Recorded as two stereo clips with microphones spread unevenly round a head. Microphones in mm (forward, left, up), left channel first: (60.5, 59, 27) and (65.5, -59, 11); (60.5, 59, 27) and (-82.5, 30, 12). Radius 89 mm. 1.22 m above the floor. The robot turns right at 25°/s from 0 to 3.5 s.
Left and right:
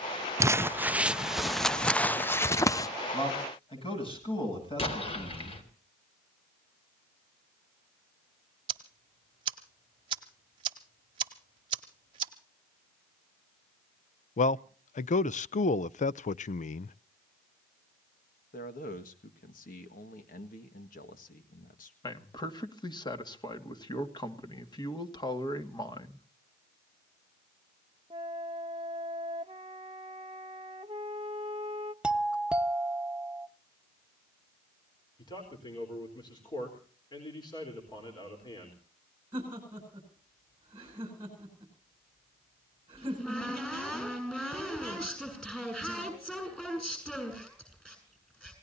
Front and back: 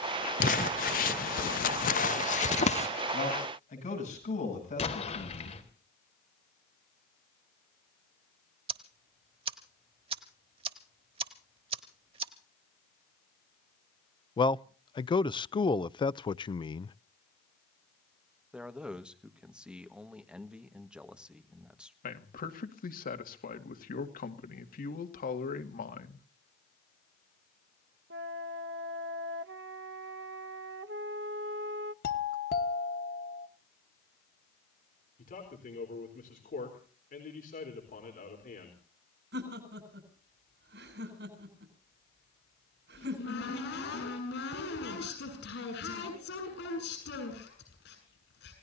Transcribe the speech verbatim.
Well, I go to school, if that's what you mean. Well, I go to school, if that's what you mean. There are those who can see only envy and jealousy in that. I am perfectly satisfied with your company if you will tolerate mine. He talked the thing over with Missus Quark, and they decided upon it out of hand. Stift halten und Stift.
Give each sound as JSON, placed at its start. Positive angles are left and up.
{"t": 0.4, "sound": "crumpling", "azimuth_deg": -20, "distance_m": 0.6}
{"t": 3.1, "sound": "a man speaking", "azimuth_deg": 40, "distance_m": 10.0}
{"t": 4.8, "sound": "an explosion", "azimuth_deg": 55, "distance_m": 4.0}
{"t": 8.7, "sound": "ticking", "azimuth_deg": -125, "distance_m": 1.1}
{"t": 14.4, "sound": "a man speaking", "azimuth_deg": 75, "distance_m": 0.5}
{"t": 18.5, "sound": "a man speaking", "azimuth_deg": 110, "distance_m": 1.7}
{"t": 22.0, "sound": "a man speaking", "azimuth_deg": 40, "distance_m": 2.0}
{"t": 28.1, "sound": "a flute", "azimuth_deg": -155, "distance_m": 0.8}
{"t": 32.0, "sound": "a doorbell", "azimuth_deg": -10, "distance_m": 1.3}
{"t": 35.2, "sound": "a man speaking", "azimuth_deg": 40, "distance_m": 4.0}
{"t": 39.3, "sound": "laughter", "azimuth_deg": -165, "distance_m": 7.0}
{"t": 43.0, "sound": "a cupboard door", "azimuth_deg": 10, "distance_m": 7.5}